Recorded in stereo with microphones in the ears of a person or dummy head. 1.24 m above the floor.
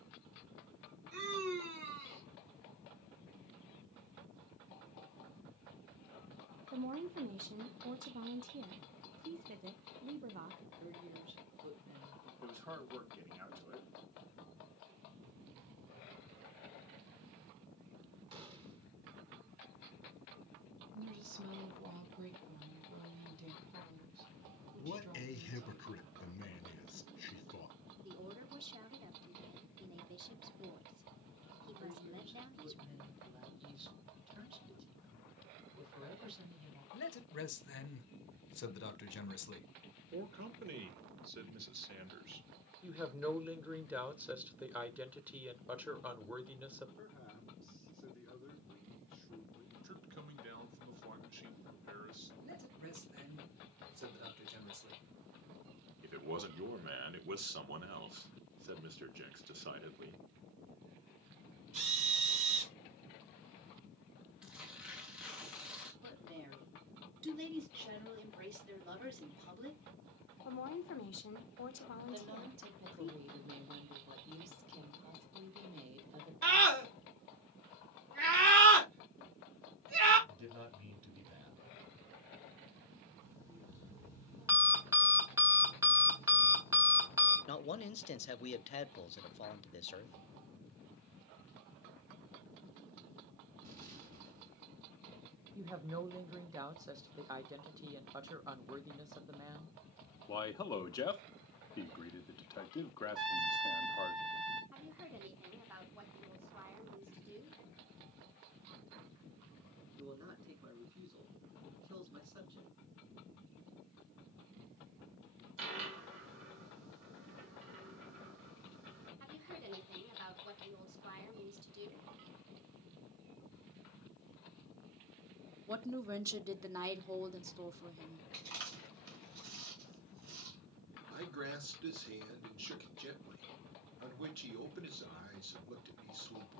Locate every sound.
1.1 s a scream: 65° right (ahead or behind), 4.5 m
6.7 s a woman speaking: 40° right (ahead or behind), 0.6 m
10.8 s a man speaking: 35° right (ahead or behind), 1.7 m
12.4 s a man speaking: 10° right (ahead or behind), 1.6 m
18.3 s a gunshot: 35° right (ahead or behind), 2 m
20.9 s a woman speaking: 55° right (ahead or behind), 5 m
24.8 s a man speaking: 55° left (ahead or behind), 0.9 m
28.0 s a woman speaking: 25° right (ahead or behind), 1.0 m
31.8 s a man speaking: 35° right (ahead or behind), 4 m
36.9 s a man speaking: 60° left (ahead or behind), 1.1 m
40.1 s a man speaking: 55° right (ahead or behind), 1.2 m
42.8 s a woman speaking: 15° right (ahead or behind), 1.2 m
47.0 s a man speaking: 5° left (ahead or behind), 3.5 m
49.8 s a man speaking: 60° right (ahead or behind), 1.1 m
52.4 s a man speaking: 50° right (ahead or behind), 2.5 m
56.0 s a man speaking: 55° right (ahead or behind), 1.2 m
61.7 s a drill: 45° right (ahead or behind), 6 m
64.4 s tearing paper: centre (ahead or behind), 1.9 m
66.0 s a woman speaking: 60° right (ahead or behind), 6 m
70.5 s a woman speaking: 65° left (ahead or behind), 1.1 m
72.1 s a woman speaking: 40° right (ahead or behind), 1.9 m
76.4 s a scream: 55° right (ahead or behind), 5 m
80.3 s a man speaking: 35° right (ahead or behind), 6 m
83.2 s an alarm clock: 10° right (ahead or behind), 2.5 m
87.5 s a man speaking: 35° left (ahead or behind), 0.7 m
93.6 s an explosion: 50° right (ahead or behind), 2.5 m
95.5 s a woman speaking: 15° right (ahead or behind), 0.7 m
100.3 s a man speaking: 25° left (ahead or behind), 1.0 m
103.2 s a trumpet: 30° right (ahead or behind), 3.5 m
104.7 s a woman speaking: 5° right (ahead or behind), 1.7 m
110.0 s a man speaking: 30° right (ahead or behind), 5.5 m
115.6 s a dropped coin: 45° right (ahead or behind), 5.5 m
119.2 s a woman speaking: 65° right (ahead or behind), 4 m
125.7 s a woman speaking: 20° right (ahead or behind), 0.7 m
128.3 s chewing: 60° right (ahead or behind), 4.5 m
131.1 s a man speaking: 60° right (ahead or behind), 2.5 m